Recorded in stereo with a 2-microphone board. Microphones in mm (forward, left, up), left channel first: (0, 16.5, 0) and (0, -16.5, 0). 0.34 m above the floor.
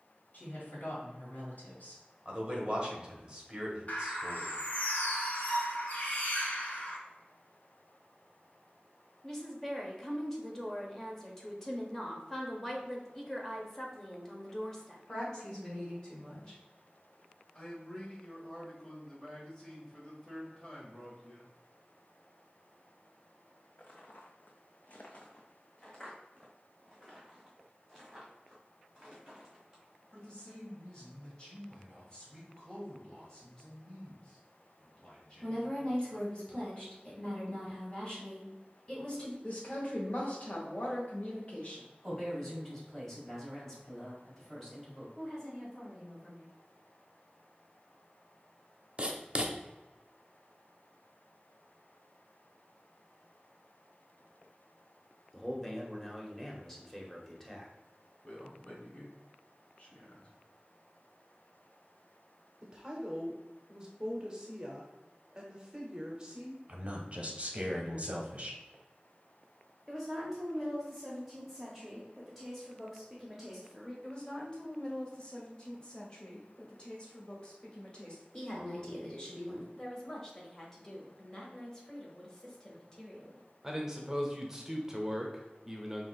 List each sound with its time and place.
0.3 s a woman speaking: 55° left (ahead or behind), 1.4 m
2.2 s a man speaking: 20° right (ahead or behind), 1.4 m
3.9 s a bird: 50° left (ahead or behind), 1.1 m
9.2 s a woman speaking: 15° left (ahead or behind), 0.9 m
15.1 s a woman speaking: 20° left (ahead or behind), 1.5 m
17.6 s a man speaking: 10° left (ahead or behind), 1.4 m
23.8 s footsteps: 75° left (ahead or behind), 1.1 m; by 29.8 s 15° right (ahead or behind), 3.5 m
30.1 s a man speaking: 25° left (ahead or behind), 2 m
35.4 s a woman speaking: 30° left (ahead or behind), 2 m
39.4 s a woman speaking: 40° left (ahead or behind), 1.0 m
42.0 s a woman speaking: 10° left (ahead or behind), 2 m
45.2 s a woman speaking: 10° left (ahead or behind), 1.5 m
49.0 s writing: 35° right (ahead or behind), 0.6 m
55.3 s a man speaking: 10° left (ahead or behind), 1.0 m
58.2 s a man speaking: 40° left (ahead or behind), 1.6 m
62.6 s a woman speaking: 20° right (ahead or behind), 0.9 m
66.7 s a man speaking: 40° right (ahead or behind), 1.1 m
69.9 s a woman speaking: centre (ahead or behind), 1.1 m
74.0 s a woman speaking: 30° left (ahead or behind), 1.4 m
78.3 s a woman speaking: 30° left (ahead or behind), 1.7 m
79.8 s a woman speaking: 15° left (ahead or behind), 1.2 m
83.6 s a man speaking: 10° right (ahead or behind), 0.8 m